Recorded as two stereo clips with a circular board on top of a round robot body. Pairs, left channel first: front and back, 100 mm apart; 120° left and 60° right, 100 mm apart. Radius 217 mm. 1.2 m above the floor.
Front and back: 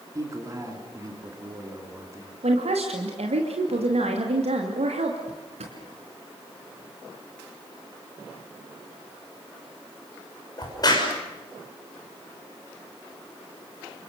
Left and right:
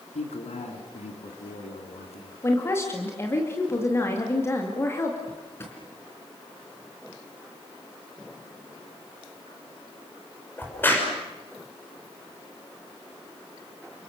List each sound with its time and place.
0.1 s a man speaking: 120° left, 3 m
2.4 s a woman speaking: 175° right, 2.5 m
5.3 s a drawer: 175° right, 4 m
10.6 s a crack: 50° left, 6.5 m